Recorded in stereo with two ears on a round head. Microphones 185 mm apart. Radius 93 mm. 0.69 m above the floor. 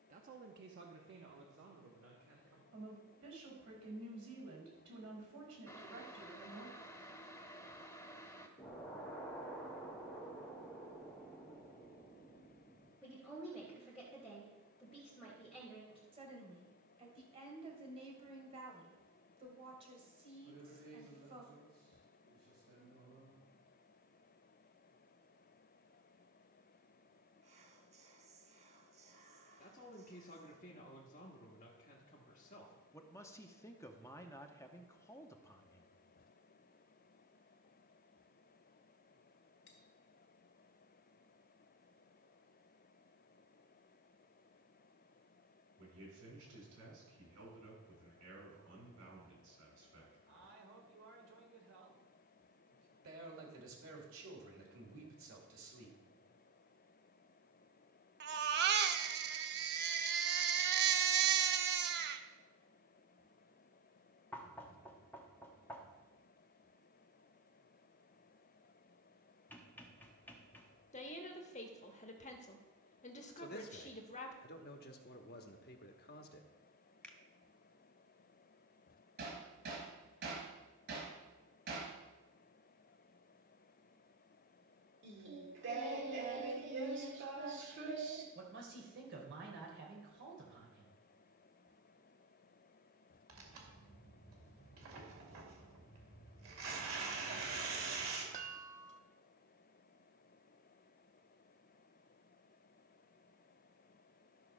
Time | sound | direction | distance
0.1 | a man speaking | 35° right (ahead or behind) | 0.7 m
2.7 | a woman speaking | 75° right (ahead or behind) | 4.5 m
5.7 | boiling | 15° left (ahead or behind) | 0.9 m
8.6 | an explosion | 10° left (ahead or behind) | 2.5 m
13.0 | a woman speaking | 5° left (ahead or behind) | 3 m
16.1 | a woman speaking | 30° right (ahead or behind) | 2.5 m
20.4 | a man speaking | 75° right (ahead or behind) | 3.5 m
27.4 | whispering | 35° right (ahead or behind) | 1.0 m
29.6 | a man speaking | 40° left (ahead or behind) | 1.1 m
32.9 | a man speaking | 15° left (ahead or behind) | 0.9 m
39.7 | cutlery clinking | 75° left (ahead or behind) | 2 m
45.8 | a man speaking | 75° right (ahead or behind) | 6 m
50.3 | a man speaking | 65° right (ahead or behind) | 2.5 m
53.0 | a man speaking | 70° right (ahead or behind) | 3 m
58.2 | a baby crying | 55° right (ahead or behind) | 0.7 m
64.3 | knocking | 10° left (ahead or behind) | 1.2 m
70.9 | a woman speaking | 35° left (ahead or behind) | 1.2 m
73.4 | a man speaking | 50° left (ahead or behind) | 1.1 m
77.0 | a finger snap | 5° left (ahead or behind) | 1.0 m
79.2 | hammering | 55° right (ahead or behind) | 4 m
85.0 | singing | 60° right (ahead or behind) | 1.8 m
88.3 | a man speaking | 60° right (ahead or behind) | 3.5 m
93.3 | tearing paper | 75° right (ahead or behind) | 2.5 m
98.3 | a chime | 40° right (ahead or behind) | 0.8 m